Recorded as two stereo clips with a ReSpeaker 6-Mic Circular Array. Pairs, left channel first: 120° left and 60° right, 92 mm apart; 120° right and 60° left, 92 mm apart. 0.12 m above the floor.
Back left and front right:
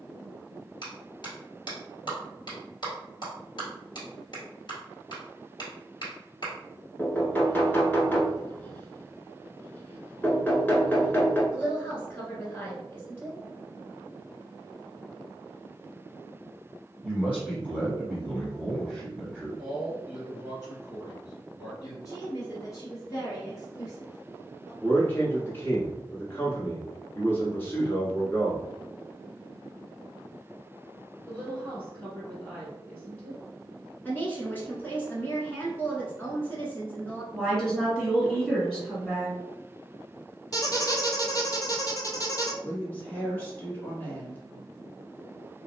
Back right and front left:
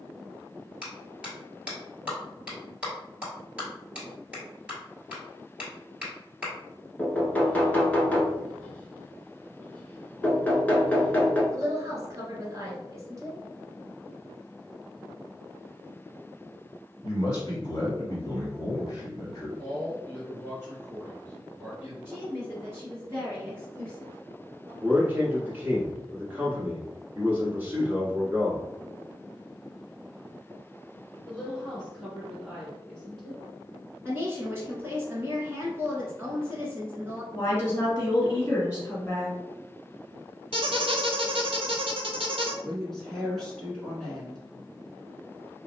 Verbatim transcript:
Little house covered with ivy, isn't it? You must be glad to be going home, she ventured. All Liverbox recordings are in. She admitted that she was very exclusive. Word came to the king with the company he was in pursuit of were gone. The little house covered with ivy, isn't it? A nation which can place a mere handful of its own citizens in the... Why does not the old eagerness come back? William's hair stood on end.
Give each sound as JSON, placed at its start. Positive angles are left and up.
{"t": 0.8, "sound": "a clap", "azimuth_deg": 135, "distance_m": 1.7}
{"t": 7.0, "sound": "knocking", "azimuth_deg": 175, "distance_m": 0.9}
{"t": 11.5, "sound": "a woman speaking", "azimuth_deg": 75, "distance_m": 1.6}
{"t": 17.0, "sound": "a man speaking", "azimuth_deg": -155, "distance_m": 1.7}
{"t": 19.6, "sound": "a man speaking", "azimuth_deg": 115, "distance_m": 1.8}
{"t": 22.1, "sound": "a woman speaking", "azimuth_deg": 110, "distance_m": 1.9}
{"t": 24.8, "sound": "a man speaking", "azimuth_deg": 95, "distance_m": 1.1}
{"t": 31.3, "sound": "a woman speaking", "azimuth_deg": 165, "distance_m": 1.5}
{"t": 34.0, "sound": "a woman speaking", "azimuth_deg": 80, "distance_m": 1.2}
{"t": 37.3, "sound": "a woman speaking", "azimuth_deg": -160, "distance_m": 1.9}
{"t": 40.5, "sound": "a squeak", "azimuth_deg": 70, "distance_m": 0.5}
{"t": 42.6, "sound": "a woman speaking", "azimuth_deg": 160, "distance_m": 1.4}